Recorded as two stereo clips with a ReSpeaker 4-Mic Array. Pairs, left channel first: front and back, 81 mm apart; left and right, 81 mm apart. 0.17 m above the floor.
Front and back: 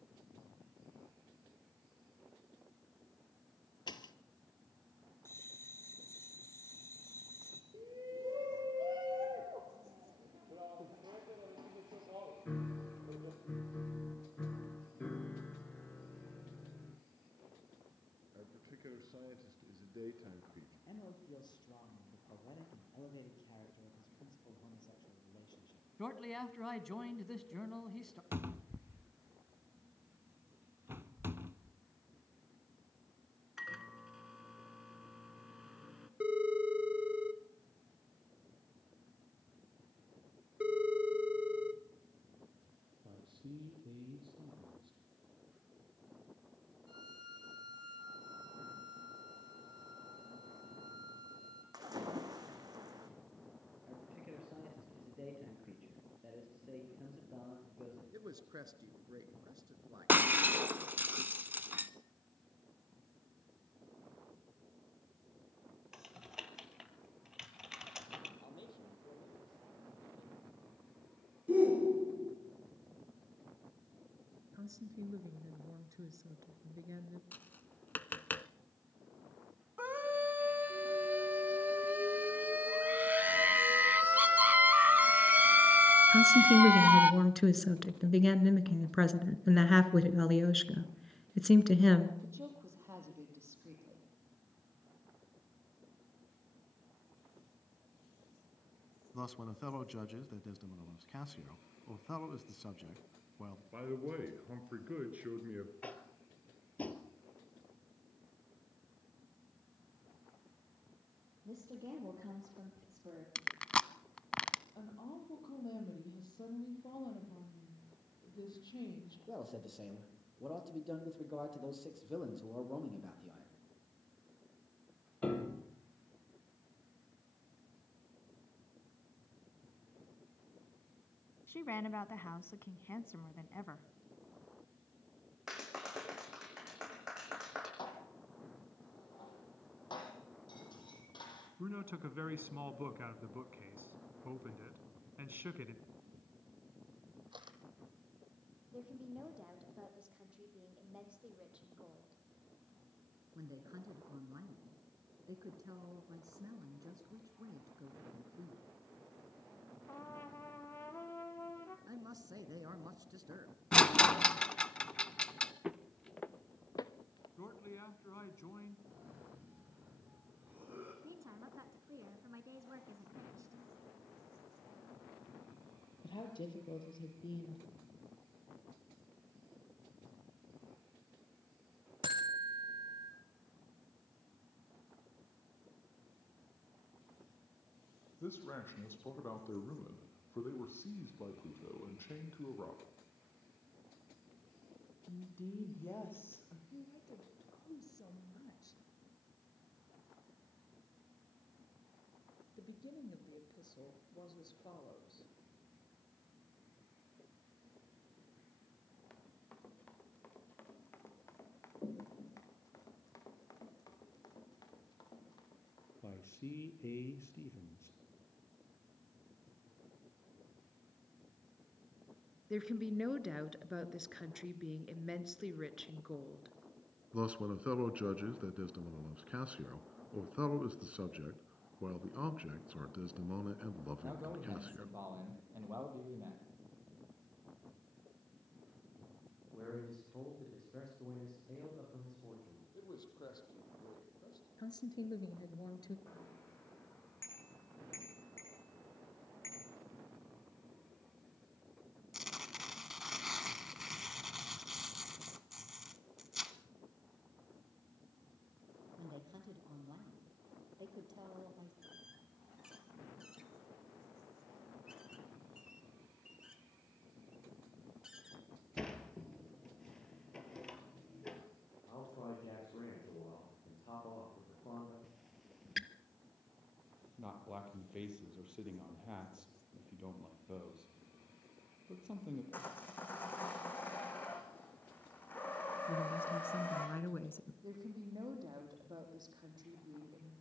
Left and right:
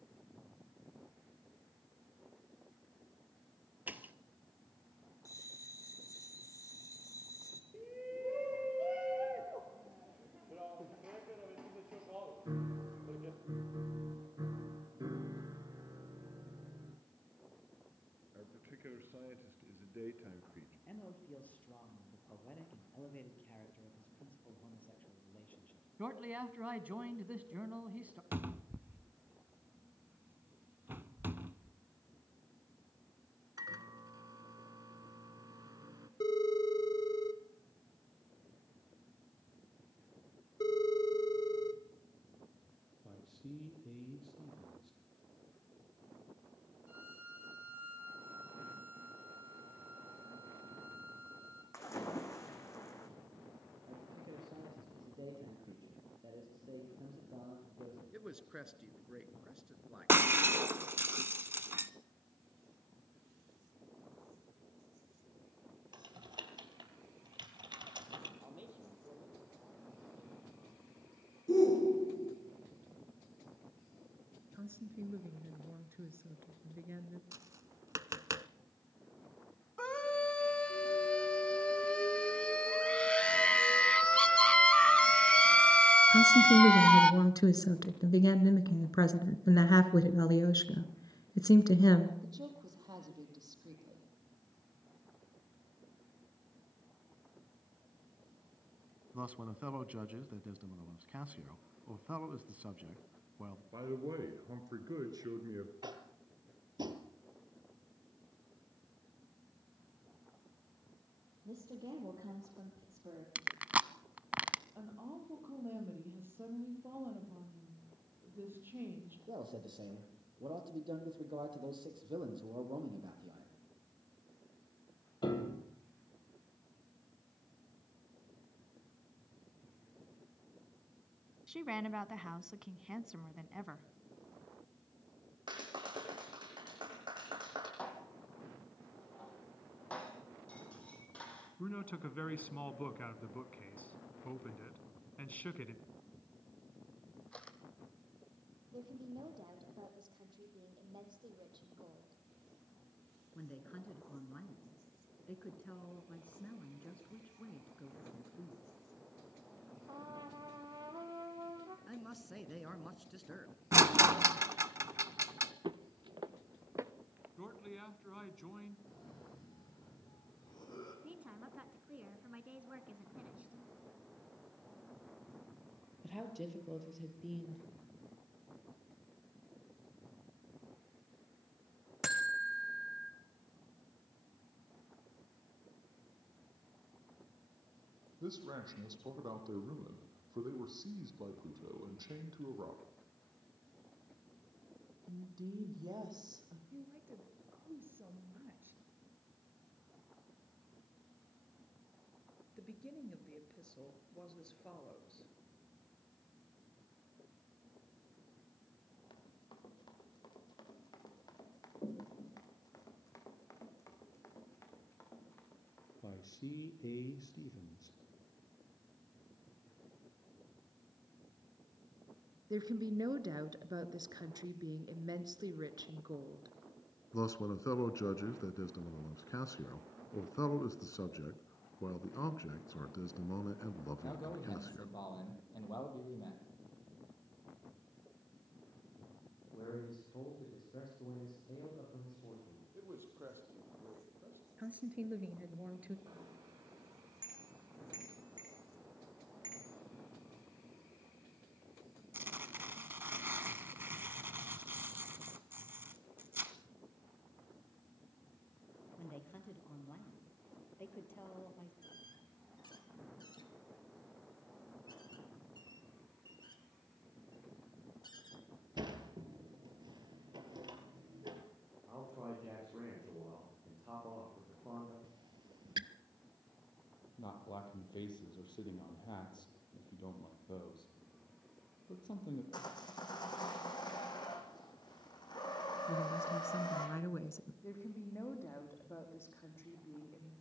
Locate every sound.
3.9 s a pop: 25° right, 1.5 m
5.2 s a bell: 55° left, 3 m
7.7 s a shout: 165° right, 3 m
12.4 s a piano: 70° right, 2.5 m
18.3 s a man speaking: 150° right, 4 m
20.9 s a man speaking: 20° left, 5 m
26.0 s a man speaking: 80° right, 1.3 m
28.3 s a cupboard door: 135° right, 0.7 m
33.6 s a microwave: 95° right, 1.3 m
36.2 s a phone ringing: 110° left, 1.6 m
43.0 s a man speaking: 175° left, 4.5 m
46.9 s a violin: 155° right, 3.5 m
51.7 s a splash: 140° left, 3 m
53.9 s a man speaking: 105° right, 4.5 m
58.1 s a man speaking: 170° right, 2 m
60.1 s breaking glass: 130° right, 0.9 m
65.9 s typing on a keyboard: 95° right, 2.5 m
68.4 s a man speaking: 20° right, 6 m
71.5 s a shout: 110° left, 3 m
74.5 s a woman speaking: 145° right, 2.5 m
77.3 s tapping: 60° right, 0.8 m
79.8 s a scream: 150° left, 1.5 m
86.1 s a woman speaking: 90° left, 2.5 m
92.2 s a woman speaking: 120° right, 6.5 m
99.1 s a man speaking: 90° right, 1.0 m
103.7 s a man speaking: 110° right, 3 m
105.8 s tapping: 70° right, 2.5 m
111.5 s a woman speaking: 130° right, 4.5 m
113.3 s crushing: 55° right, 0.6 m
114.8 s a woman speaking: 30° right, 6.5 m
119.3 s a man speaking: 90° right, 5.5 m
125.2 s a piano: 75° left, 4.5 m
131.5 s a woman speaking: 15° right, 1.1 m
135.5 s a clap: 95° right, 7 m
137.8 s dishes clattering: 15° left, 5.5 m
141.6 s a man speaking: 145° left, 1.5 m
145.8 s a camera shutter: 165° left, 2.5 m
148.7 s a woman speaking: 105° right, 5.5 m
153.3 s a woman speaking: 155° left, 2 m
159.9 s a trumpet: 60° right, 1.9 m
161.9 s a man speaking: straight behind, 1.6 m
163.7 s a rattle: 70° right, 0.9 m
165.6 s footsteps: 100° right, 1.1 m; by 167.3 s 25° right, 1.4 m
167.4 s a man speaking: straight ahead, 2.0 m
168.9 s a cough: 115° left, 8.5 m
171.0 s a woman speaking: 155° right, 2.5 m
176.0 s a woman speaking: straight ahead, 4.5 m
182.0 s a buzzer: 175° right, 3 m
188.2 s a man speaking: 60° right, 5 m
195.1 s a woman speaking: 65° right, 6.5 m
196.7 s a woman speaking: 30° right, 3.5 m
202.6 s a woman speaking: 10° left, 3 m
209.1 s running footsteps: 80° left, 5 m; by 215.9 s 25° left, 7 m
216.0 s a man speaking: 55° left, 3 m
222.5 s a woman speaking: 95° right, 2.0 m
227.1 s a man speaking: 110° left, 1.6 m
234.0 s a man speaking: 120° left, 5.5 m
239.5 s a man speaking: 80° left, 7.5 m
242.7 s a man speaking: 30° right, 6 m
244.6 s a woman speaking: 20° right, 2.5 m
246.1 s a bicycle bell: 60° right, 9 m
252.1 s tearing paper: 100° right, 1.6 m
259.0 s a woman speaking: 155° left, 4 m
261.8 s a squeak: 100° left, 2 m
268.8 s a sliding door: 80° right, 3 m
271.9 s a man speaking: 15° right, 10 m
275.0 s a squeak: 90° right, 0.8 m
277.2 s a man speaking: 100° left, 5 m
282.5 s sawing: 65° left, 4.5 m
285.9 s a woman speaking: 50° left, 1.8 m
287.6 s a woman speaking: 150° left, 6.5 m